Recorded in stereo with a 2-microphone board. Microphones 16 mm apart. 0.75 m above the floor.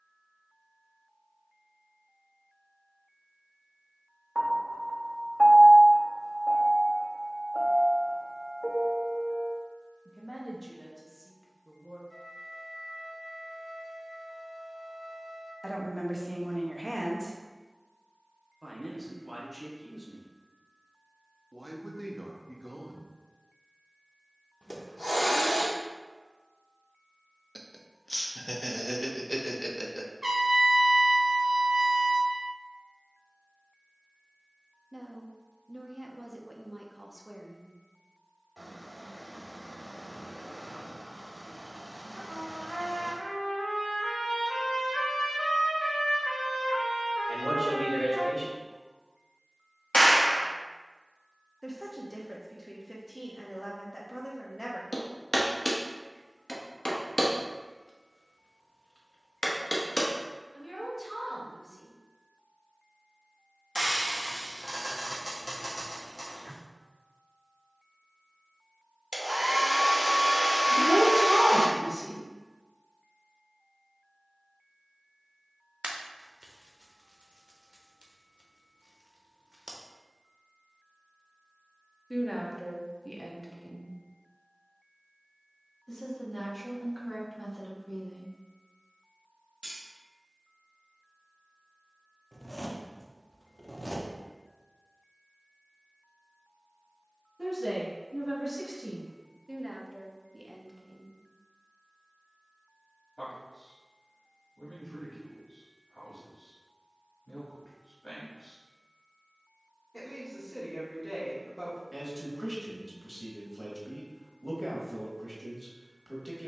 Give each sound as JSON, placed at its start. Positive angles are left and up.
{"t": 4.3, "sound": "a piano", "side_deg": -35, "distance_m": 0.6}
{"t": 10.1, "sound": "a woman speaking", "side_deg": 0, "distance_m": 0.7}
{"t": 12.1, "sound": "a flute", "side_deg": 15, "distance_m": 0.9}
{"t": 15.6, "sound": "a woman speaking", "side_deg": 20, "distance_m": 0.7}
{"t": 18.6, "sound": "a man speaking", "side_deg": -25, "distance_m": 1.1}
{"t": 21.5, "sound": "a man speaking", "side_deg": 40, "distance_m": 0.7}
{"t": 24.6, "sound": "a hiss", "side_deg": 80, "distance_m": 0.6}
{"t": 27.6, "sound": "laughter", "side_deg": 50, "distance_m": 0.6}
{"t": 30.2, "sound": "a trumpet", "side_deg": -35, "distance_m": 0.9}
{"t": 34.9, "sound": "a woman speaking", "side_deg": -45, "distance_m": 0.6}
{"t": 38.6, "sound": "a squeak", "side_deg": -5, "distance_m": 0.9}
{"t": 42.1, "sound": "a trumpet", "side_deg": 75, "distance_m": 0.8}
{"t": 47.3, "sound": "a man speaking", "side_deg": -5, "distance_m": 1.7}
{"t": 49.9, "sound": "a clap", "side_deg": 60, "distance_m": 0.7}
{"t": 51.6, "sound": "a woman speaking", "side_deg": 35, "distance_m": 0.6}
{"t": 54.9, "sound": "hammering", "side_deg": 45, "distance_m": 0.7}
{"t": 60.5, "sound": "a woman speaking", "side_deg": 50, "distance_m": 1.2}
{"t": 63.8, "sound": "frying", "side_deg": -45, "distance_m": 1.5}
{"t": 69.1, "sound": "a hair dryer", "side_deg": -60, "distance_m": 0.6}
{"t": 70.7, "sound": "a woman speaking", "side_deg": -15, "distance_m": 1.1}
{"t": 75.8, "sound": "a pop", "side_deg": -70, "distance_m": 0.7}
{"t": 82.1, "sound": "a woman speaking", "side_deg": 10, "distance_m": 0.9}
{"t": 85.9, "sound": "a woman speaking", "side_deg": 20, "distance_m": 1.0}
{"t": 89.6, "sound": "cutlery clinking", "side_deg": -75, "distance_m": 2.0}
{"t": 92.3, "sound": "a zipper", "side_deg": 50, "distance_m": 0.7}
{"t": 97.4, "sound": "a woman speaking", "side_deg": -50, "distance_m": 1.4}
{"t": 99.5, "sound": "a woman speaking", "side_deg": -40, "distance_m": 0.7}
{"t": 103.2, "sound": "a man speaking", "side_deg": 50, "distance_m": 1.8}
{"t": 109.9, "sound": "a woman speaking", "side_deg": 50, "distance_m": 1.8}
{"t": 111.9, "sound": "a man speaking", "side_deg": -20, "distance_m": 1.3}